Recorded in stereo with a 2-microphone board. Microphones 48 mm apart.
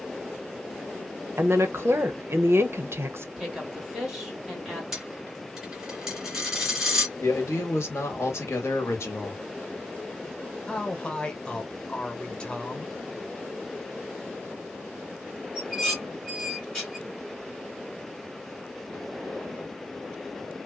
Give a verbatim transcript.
And then a clerk in the income tax. Pick up the fish and add them. The idea was not altogether original. How high up are we, Tom?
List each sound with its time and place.
1.4 s a woman speaking: 60° right (ahead or behind), 0.6 m
3.4 s a woman speaking: 10° right (ahead or behind), 1.8 m
4.9 s a dropped coin: 10° right (ahead or behind), 1.4 m
7.2 s a man speaking: 60° left (ahead or behind), 1.3 m
10.7 s a man speaking: 20° left (ahead or behind), 0.9 m
15.6 s dishes clattering: 10° left (ahead or behind), 1.5 m